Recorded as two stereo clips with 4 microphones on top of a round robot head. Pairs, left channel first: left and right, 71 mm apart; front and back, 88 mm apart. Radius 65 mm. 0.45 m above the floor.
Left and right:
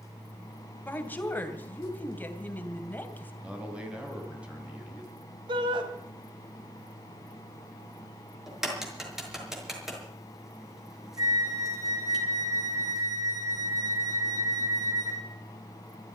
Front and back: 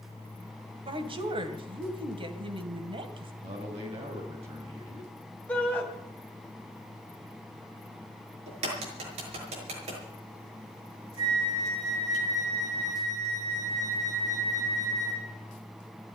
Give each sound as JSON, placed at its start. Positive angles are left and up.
{"t": 0.8, "sound": "a woman speaking", "azimuth_deg": 155, "distance_m": 2.5}
{"t": 3.4, "sound": "a man speaking", "azimuth_deg": -165, "distance_m": 3.0}
{"t": 5.5, "sound": "a shout", "azimuth_deg": -80, "distance_m": 2.5}
{"t": 8.5, "sound": "a crack", "azimuth_deg": -175, "distance_m": 6.0}
{"t": 11.2, "sound": "a flute", "azimuth_deg": -125, "distance_m": 6.0}